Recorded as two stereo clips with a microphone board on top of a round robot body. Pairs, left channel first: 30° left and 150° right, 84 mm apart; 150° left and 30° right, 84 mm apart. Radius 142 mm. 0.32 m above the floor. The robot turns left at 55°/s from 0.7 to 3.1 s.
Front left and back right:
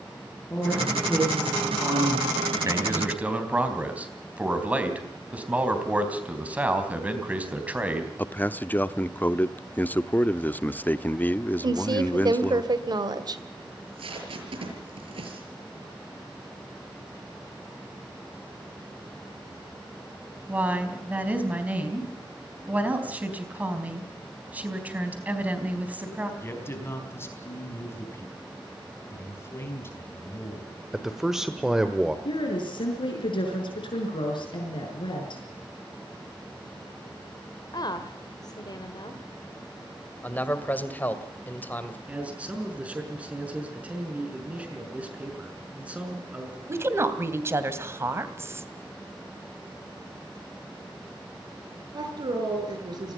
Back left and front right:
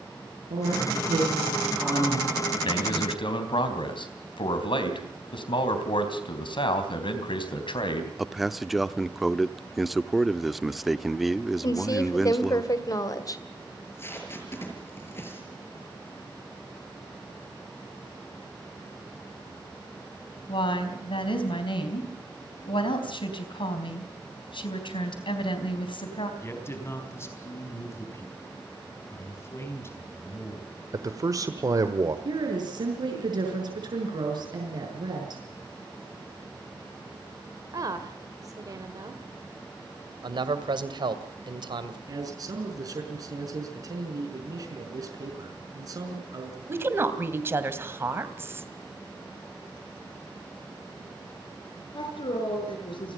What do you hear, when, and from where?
0.5 s a woman speaking: 35° right, 8 m; by 2.4 s 130° right, 8 m
2.6 s a man speaking: 160° left, 4 m; by 8.1 s 135° left, 4 m
8.2 s a man speaking: 55° left, 1.0 m
11.6 s a woman speaking: 175° right, 2.5 m
13.7 s tape being pulled: 145° right, 6 m
20.5 s a woman speaking: 140° left, 4.5 m
26.4 s a man speaking: 90° left, 5 m
30.9 s a man speaking: 65° right, 1.5 m
32.2 s a woman speaking: 5° left, 5.5 m
37.7 s a woman speaking: 5° left, 2 m
40.2 s a man speaking: 40° right, 2.5 m
42.1 s a man speaking: 75° right, 5.5 m
46.7 s a woman speaking: 90° right, 2.5 m
51.9 s a woman speaking: 170° left, 7 m